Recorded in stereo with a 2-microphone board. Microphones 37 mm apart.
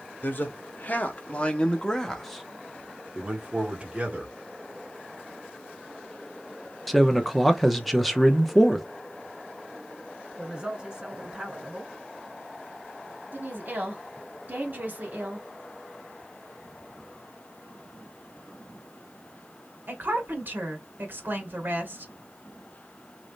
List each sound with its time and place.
0.2 s a man speaking: 60° left (ahead or behind), 1.3 m; by 4.3 s 35° right (ahead or behind), 1.6 m
6.9 s a man speaking: centre (ahead or behind), 0.7 m
10.4 s a woman speaking: 15° right (ahead or behind), 2 m
13.3 s a woman speaking: 50° right (ahead or behind), 1.8 m
19.9 s a woman speaking: 55° right (ahead or behind), 2 m